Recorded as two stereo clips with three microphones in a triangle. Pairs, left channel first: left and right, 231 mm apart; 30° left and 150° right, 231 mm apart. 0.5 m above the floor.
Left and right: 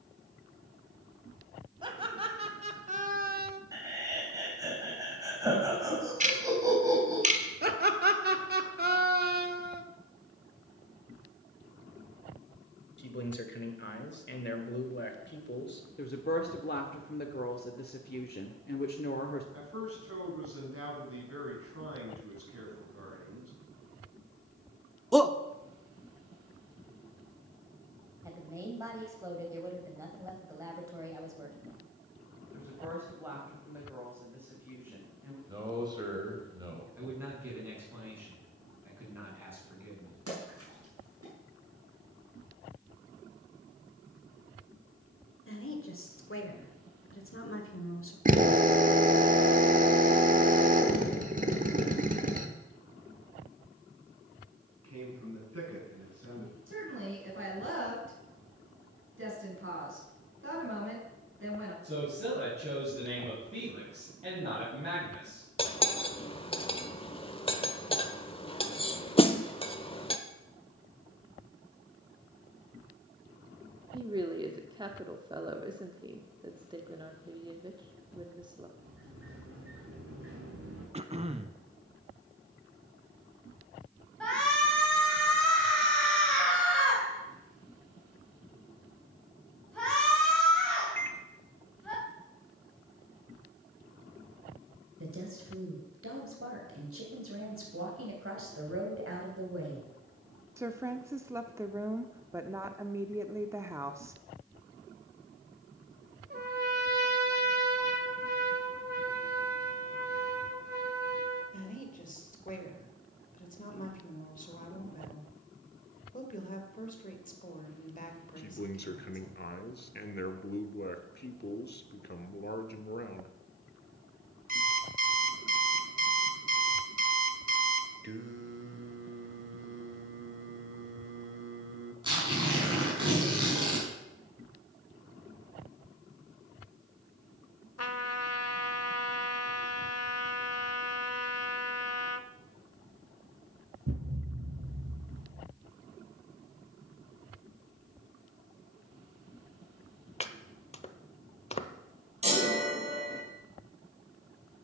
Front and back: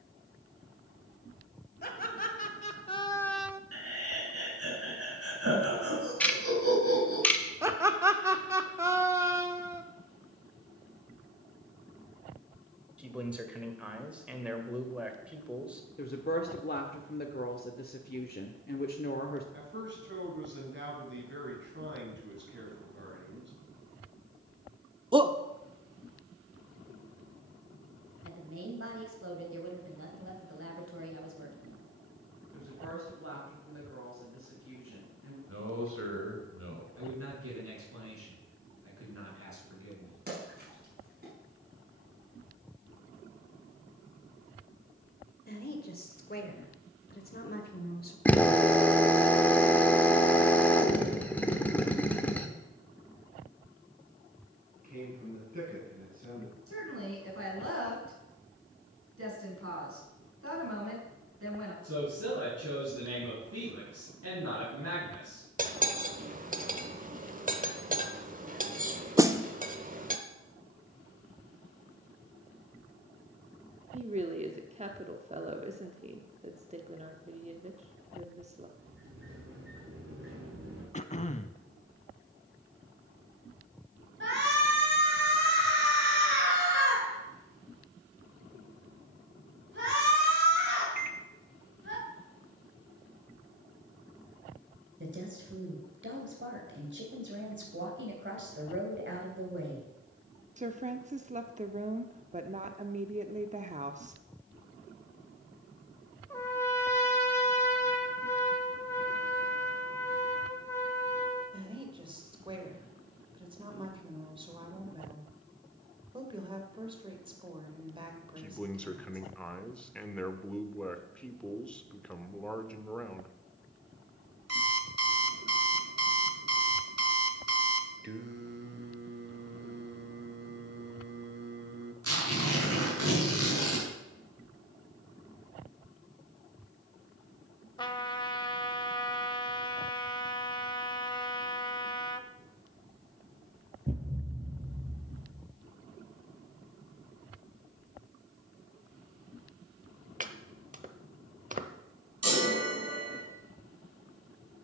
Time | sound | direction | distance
1.8 | laughter | 20° right | 2.5 m
3.7 | laughter | 165° right | 3 m
6.2 | ticking | 50° right | 1.2 m
7.6 | laughter | 75° right | 1.4 m
13.0 | a man speaking | 125° left | 2 m
16.0 | a woman speaking | 60° left | 1.0 m
19.5 | a man speaking | 110° right | 4 m
25.1 | a shout | straight behind | 0.7 m
28.2 | a woman speaking | 165° right | 3.5 m
32.5 | a woman speaking | 170° right | 3.5 m
35.5 | a man speaking | 160° right | 3 m
37.0 | a man speaking | 170° right | 6 m
40.3 | a splash | 100° right | 5.5 m
45.5 | a woman speaking | 75° left | 1.6 m
48.2 | a drill | 50° right | 1.2 m
54.8 | a man speaking | 95° right | 5.5 m
56.7 | a woman speaking | 125° right | 5 m
61.8 | a man speaking | 155° right | 5.5 m
65.6 | cutlery clinking | 160° left | 1.0 m
69.2 | a snare drum | 145° left | 0.7 m
73.9 | a woman speaking | 140° right | 1.0 m
78.8 | a sliding door | 115° right | 5 m
80.9 | throat clearing | 30° right | 0.7 m
84.2 | a shout | 175° left | 3.5 m
91.0 | a microwave | 170° left | 1.1 m
95.0 | a woman speaking | 110° right | 3.5 m
100.6 | a woman speaking | 155° right | 0.8 m
106.3 | a trumpet | 50° right | 2 m
111.5 | a woman speaking | 145° left | 2 m
118.4 | a man speaking | 115° left | 1.1 m
124.5 | an alarm clock | 145° right | 1.4 m
128.0 | singing | 115° right | 1.0 m
132.0 | tearing paper | 160° right | 5 m
137.8 | a trumpet | 100° left | 0.7 m
143.9 | a thud | 85° right | 1.6 m
150.2 | chopping | 155° left | 0.8 m
152.2 | a chime | 155° right | 4 m